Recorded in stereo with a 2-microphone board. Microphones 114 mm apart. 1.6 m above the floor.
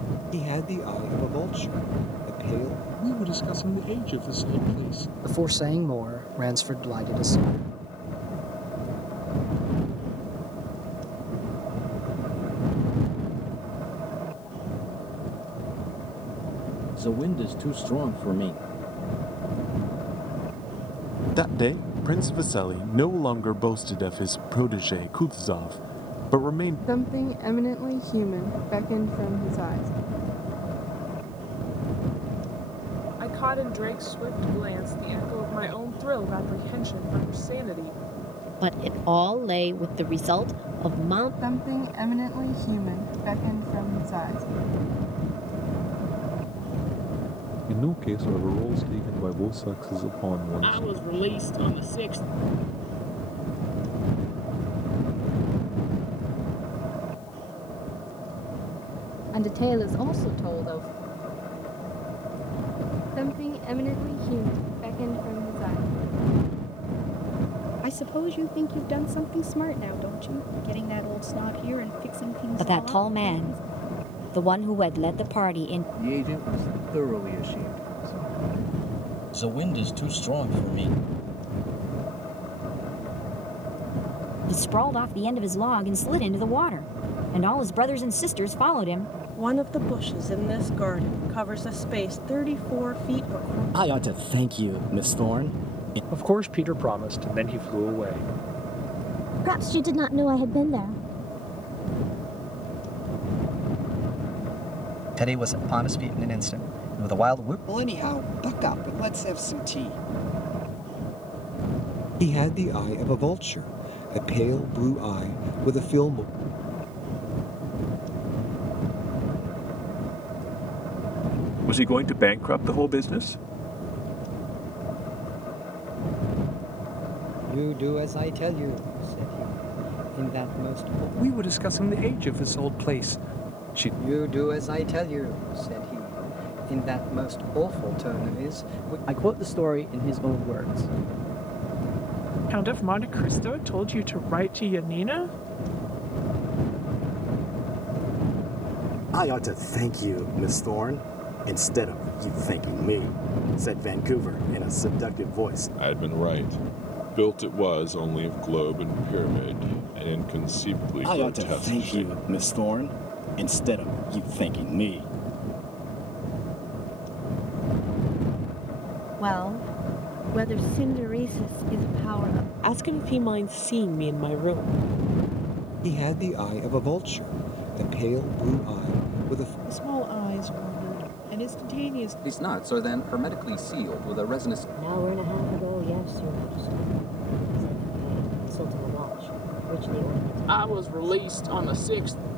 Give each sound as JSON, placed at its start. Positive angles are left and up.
{"t": 0.3, "sound": "a man speaking", "side_deg": 70}
{"t": 3.0, "sound": "a man speaking", "side_deg": 55}
{"t": 5.2, "sound": "a man speaking", "side_deg": -30}
{"t": 17.0, "sound": "a man speaking", "side_deg": 45}
{"t": 21.4, "sound": "a man speaking", "side_deg": 40}
{"t": 26.9, "sound": "a woman speaking", "side_deg": 25}
{"t": 33.2, "sound": "a woman speaking", "side_deg": -35}
{"t": 38.6, "sound": "a woman speaking", "side_deg": -75}
{"t": 41.4, "sound": "a woman speaking", "side_deg": -30}
{"t": 47.7, "sound": "a man speaking", "side_deg": -5}
{"t": 50.6, "sound": "a woman speaking", "side_deg": 80}
{"t": 59.3, "sound": "a woman speaking", "side_deg": 30}
{"t": 63.1, "sound": "a woman speaking", "side_deg": 10}
{"t": 67.8, "sound": "a woman speaking", "side_deg": 75}
{"t": 72.6, "sound": "a woman speaking", "side_deg": 65}
{"t": 76.0, "sound": "a man speaking", "side_deg": -25}
{"t": 79.3, "sound": "a man speaking", "side_deg": 65}
{"t": 84.5, "sound": "a woman speaking", "side_deg": 70}
{"t": 89.4, "sound": "a woman speaking", "side_deg": 5}
{"t": 93.7, "sound": "a man speaking", "side_deg": -45}
{"t": 96.1, "sound": "a man speaking", "side_deg": -10}
{"t": 99.5, "sound": "a woman speaking", "side_deg": -40}
{"t": 105.2, "sound": "a man speaking", "side_deg": -5}
{"t": 107.7, "sound": "a woman speaking", "side_deg": 80}
{"t": 112.2, "sound": "a man speaking", "side_deg": 65}
{"t": 121.7, "sound": "a man speaking", "side_deg": 25}
{"t": 127.5, "sound": "a man speaking", "side_deg": -75}
{"t": 131.2, "sound": "a man speaking", "side_deg": 15}
{"t": 134.0, "sound": "a man speaking", "side_deg": -5}
{"t": 139.1, "sound": "a man speaking", "side_deg": 0}
{"t": 142.5, "sound": "a woman speaking", "side_deg": 15}
{"t": 149.1, "sound": "a man speaking", "side_deg": 25}
{"t": 155.8, "sound": "a man speaking", "side_deg": 75}
{"t": 161.0, "sound": "a man speaking", "side_deg": 70}
{"t": 169.2, "sound": "a woman speaking", "side_deg": 10}
{"t": 172.6, "sound": "a woman speaking", "side_deg": 70}
{"t": 175.8, "sound": "a man speaking", "side_deg": 65}
{"t": 179.7, "sound": "a woman speaking", "side_deg": 85}
{"t": 182.2, "sound": "a man speaking", "side_deg": 40}
{"t": 184.8, "sound": "a woman speaking", "side_deg": -75}
{"t": 190.5, "sound": "a woman speaking", "side_deg": -40}